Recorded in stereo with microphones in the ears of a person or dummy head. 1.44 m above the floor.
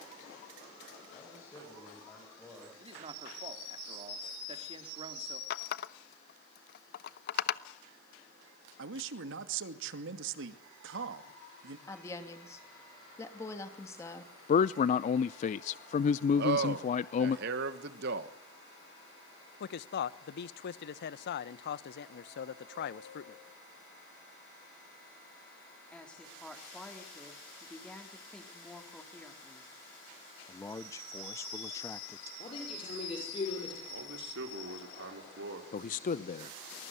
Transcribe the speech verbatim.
It is not her fault, after all, that she has grown so... I wish you were not so tremendously calm. You... Add the onions. Let boil up and serve. Birds were not only fates, from whose movements oh, in flight omen... the hair of the dog. Quick as thought, the beast twisted his head aside and tossed his antlers so that the try was fruitless. As his heart quieted, he began to think more coherently. A large force will attract it. Why didn't you tell me this feud limit? All this silver was a time of war. Oh, he stood there,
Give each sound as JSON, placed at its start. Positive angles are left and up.
{"t": 1.1, "sound": "a man speaking", "side_deg": 25, "distance_m": 8.5}
{"t": 2.8, "sound": "a man speaking", "side_deg": -40, "distance_m": 3.0}
{"t": 5.5, "sound": "a running tap", "side_deg": 60, "distance_m": 1.0}
{"t": 8.8, "sound": "a man speaking", "side_deg": -70, "distance_m": 2.5}
{"t": 11.9, "sound": "a woman speaking", "side_deg": 20, "distance_m": 3.0}
{"t": 14.5, "sound": "a man speaking", "side_deg": 45, "distance_m": 0.6}
{"t": 16.4, "sound": "a man speaking", "side_deg": -55, "distance_m": 1.9}
{"t": 19.6, "sound": "a man speaking", "side_deg": 50, "distance_m": 1.1}
{"t": 25.9, "sound": "a woman speaking", "side_deg": 0, "distance_m": 3.5}
{"t": 30.5, "sound": "a man speaking", "side_deg": 5, "distance_m": 1.0}
{"t": 32.4, "sound": "a man speaking", "side_deg": 35, "distance_m": 6.0}
{"t": 33.9, "sound": "a man speaking", "side_deg": -60, "distance_m": 4.5}
{"t": 35.7, "sound": "a man speaking", "side_deg": 35, "distance_m": 1.5}